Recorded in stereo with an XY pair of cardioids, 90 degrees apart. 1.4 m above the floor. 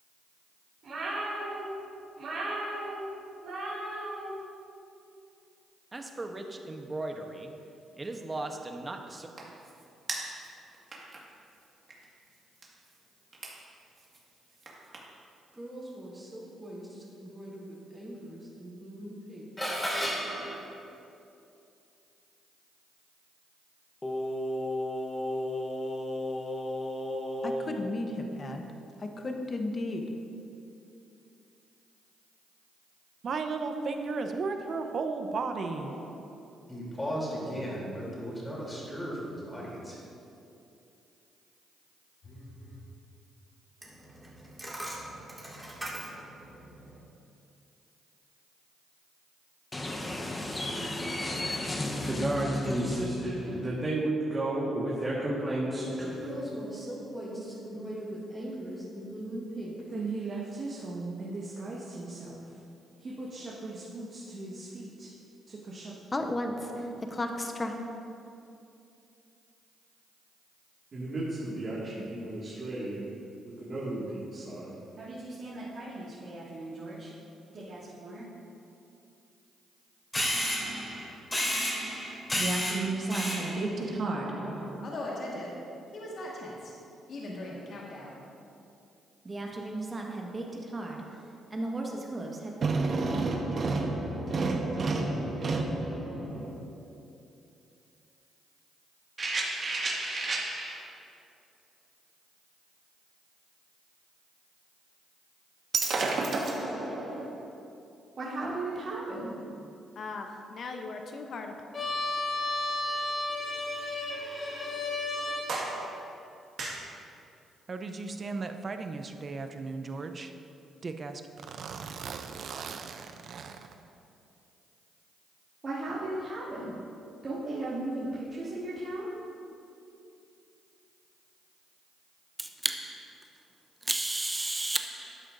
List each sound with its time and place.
0.8 s a cat meowing: 55° right, 2.5 m; by 4.3 s 75° right, 4.5 m
5.9 s a man speaking: 25° right, 0.9 m
9.4 s a crack: 40° right, 1.9 m
15.5 s a woman speaking: 10° right, 3 m
19.6 s dishes clattering: 15° left, 3 m
24.0 s singing: 20° left, 1.1 m
27.4 s a woman speaking: 40° left, 1.0 m
33.2 s a woman speaking: 50° right, 0.8 m
36.7 s a man speaking: 20° left, 3.5 m
42.2 s a phone buzzing: 65° left, 3.5 m
43.8 s a dropped coin: 5° right, 2 m
49.7 s a bird: 25° left, 0.9 m
52.1 s a man speaking: 25° right, 1.6 m
56.2 s a woman speaking: 5° left, 2.5 m
59.9 s a woman speaking: 40° right, 1.4 m
66.1 s a woman speaking: 30° left, 1.0 m
70.9 s a man speaking: 40° right, 2 m
75.0 s a woman speaking: 60° right, 2.5 m
80.1 s a camera shutter: 20° left, 3 m
82.3 s a woman speaking: 50° right, 1.8 m
84.8 s a woman speaking: 60° left, 1.7 m
89.2 s a woman speaking: 25° right, 1.5 m
92.6 s a drill: 45° right, 1.1 m
99.2 s a rattle: 35° right, 2 m
105.7 s breaking glass: 60° right, 1.4 m
108.2 s a woman speaking: 45° right, 2.5 m
110.0 s a woman speaking: 60° left, 0.7 m
111.7 s a violin: 50° left, 3 m
115.5 s a clap: 60° right, 1.8 m
117.7 s a woman speaking: 35° right, 0.7 m
121.4 s a zipper: 65° right, 0.5 m
125.6 s a woman speaking: 35° right, 2.5 m
132.4 s a camera shutter: 10° right, 0.6 m